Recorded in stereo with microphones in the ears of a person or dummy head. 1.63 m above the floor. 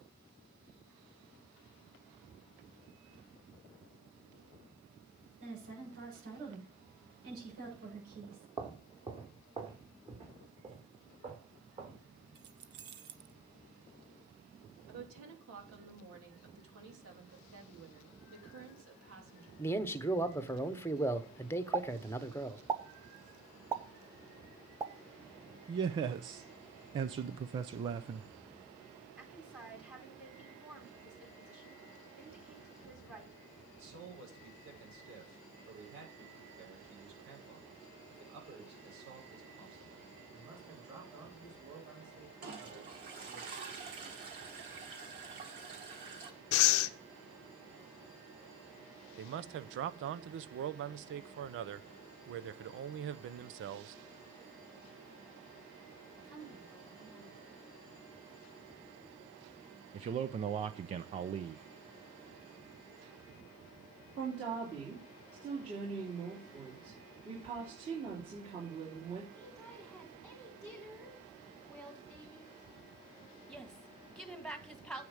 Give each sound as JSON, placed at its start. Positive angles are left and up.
{"t": 5.4, "sound": "a woman speaking", "side_deg": -75, "distance_m": 7.5}
{"t": 8.6, "sound": "footsteps", "side_deg": -30, "distance_m": 3.0}
{"t": 12.3, "sound": "keys jangling", "side_deg": -60, "distance_m": 1.2}
{"t": 14.9, "sound": "a woman speaking", "side_deg": -85, "distance_m": 3.5}
{"t": 19.6, "sound": "a man speaking", "side_deg": 15, "distance_m": 0.9}
{"t": 21.7, "sound": "a pop", "side_deg": -20, "distance_m": 1.1}
{"t": 25.7, "sound": "a man speaking", "side_deg": -25, "distance_m": 0.5}
{"t": 29.2, "sound": "a woman speaking", "side_deg": -10, "distance_m": 4.0}
{"t": 33.8, "sound": "a man speaking", "side_deg": -75, "distance_m": 6.5}
{"t": 40.3, "sound": "a man speaking", "side_deg": -25, "distance_m": 3.5}
{"t": 42.4, "sound": "a toilet flushing", "side_deg": -35, "distance_m": 1.4}
{"t": 46.5, "sound": "breathing", "side_deg": 85, "distance_m": 0.8}
{"t": 49.2, "sound": "a man speaking", "side_deg": -70, "distance_m": 0.7}
{"t": 56.2, "sound": "a woman speaking", "side_deg": -80, "distance_m": 7.5}
{"t": 59.9, "sound": "a man speaking", "side_deg": -40, "distance_m": 0.6}
{"t": 64.2, "sound": "a woman speaking", "side_deg": -40, "distance_m": 3.0}
{"t": 69.3, "sound": "a woman speaking", "side_deg": 0, "distance_m": 1.8}
{"t": 73.5, "sound": "a woman speaking", "side_deg": 0, "distance_m": 1.6}